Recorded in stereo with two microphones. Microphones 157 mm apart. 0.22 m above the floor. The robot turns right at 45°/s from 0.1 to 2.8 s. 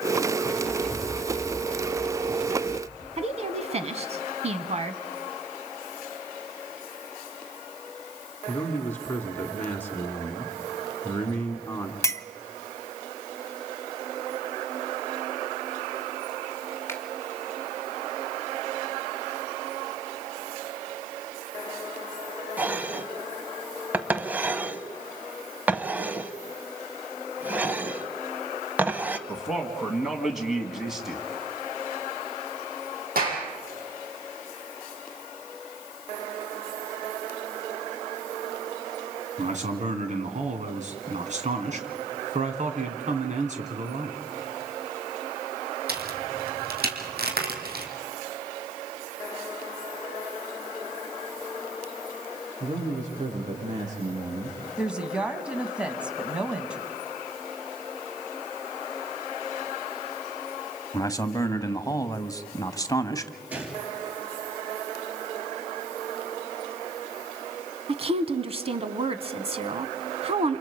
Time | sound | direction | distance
0.4 | running footsteps | 50° left (ahead or behind) | 6 m
3.2 | a woman speaking | 45° right (ahead or behind) | 1.6 m
8.5 | a man speaking | 10° left (ahead or behind) | 2.5 m
12.0 | a clink | 20° left (ahead or behind) | 0.7 m
16.9 | a finger snap | 15° left (ahead or behind) | 1.8 m
22.6 | dishes clattering | 10° right (ahead or behind) | 0.9 m
29.3 | a man speaking | centre (ahead or behind) | 2 m
33.1 | a clap | 70° right (ahead or behind) | 8 m
39.4 | a man speaking | 50° right (ahead or behind) | 2.5 m
45.9 | a crack | 85° right | 3 m
52.6 | a man speaking | 50° right (ahead or behind) | 8 m
54.8 | a woman speaking | 5° right (ahead or behind) | 1.9 m
60.9 | a man speaking | 25° left (ahead or behind) | 1.0 m
63.5 | a gunshot | 10° right (ahead or behind) | 3.5 m
67.9 | a woman speaking | 40° right (ahead or behind) | 1.4 m